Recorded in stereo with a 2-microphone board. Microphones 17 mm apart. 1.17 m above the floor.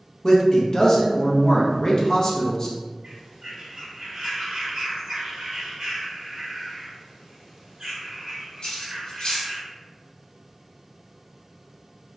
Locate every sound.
0.2 s a man speaking: 45° left (ahead or behind), 0.8 m
3.0 s a bird: 45° right (ahead or behind), 1.5 m
8.6 s cutlery clinking: 55° left (ahead or behind), 0.8 m